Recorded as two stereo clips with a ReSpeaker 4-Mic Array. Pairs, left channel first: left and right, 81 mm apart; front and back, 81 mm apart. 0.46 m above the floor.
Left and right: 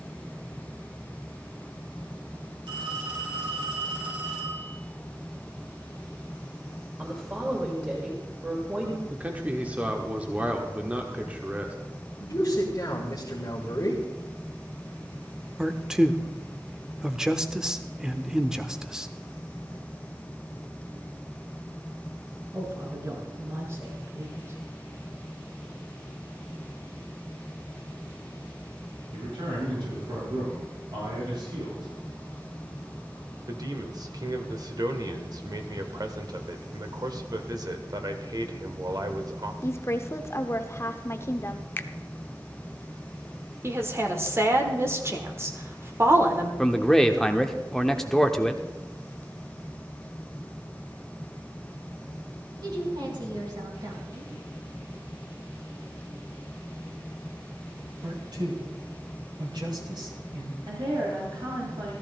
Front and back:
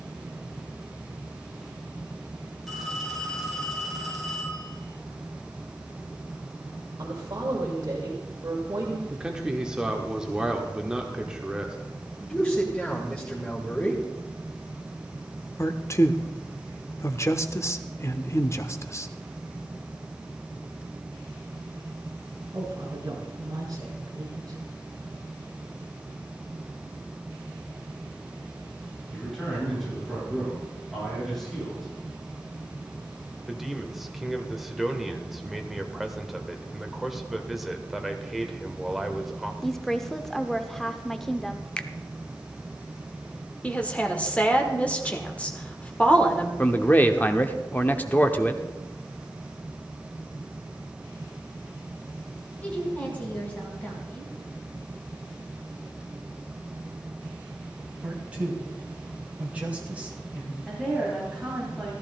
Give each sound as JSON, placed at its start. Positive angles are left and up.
{"t": 2.7, "sound": "a phone ringing", "azimuth_deg": -85, "distance_m": 5.0}
{"t": 7.0, "sound": "a woman speaking", "azimuth_deg": -150, "distance_m": 2.0}
{"t": 9.1, "sound": "a man speaking", "azimuth_deg": -120, "distance_m": 1.1}
{"t": 12.2, "sound": "a man speaking", "azimuth_deg": 75, "distance_m": 2.0}
{"t": 15.6, "sound": "a man speaking", "azimuth_deg": -15, "distance_m": 0.8}
{"t": 22.5, "sound": "a man speaking", "azimuth_deg": -140, "distance_m": 5.5}
{"t": 29.1, "sound": "a man speaking", "azimuth_deg": -85, "distance_m": 8.0}
{"t": 33.5, "sound": "a man speaking", "azimuth_deg": -95, "distance_m": 1.3}
{"t": 39.6, "sound": "a woman speaking", "azimuth_deg": 85, "distance_m": 0.8}
{"t": 41.8, "sound": "a finger snap", "azimuth_deg": 60, "distance_m": 0.6}
{"t": 43.6, "sound": "a woman speaking", "azimuth_deg": -65, "distance_m": 1.5}
{"t": 46.6, "sound": "a man speaking", "azimuth_deg": 15, "distance_m": 0.8}
{"t": 52.6, "sound": "a woman speaking", "azimuth_deg": -70, "distance_m": 4.0}
{"t": 58.0, "sound": "a man speaking", "azimuth_deg": -110, "distance_m": 3.5}
{"t": 60.7, "sound": "a woman speaking", "azimuth_deg": -90, "distance_m": 3.0}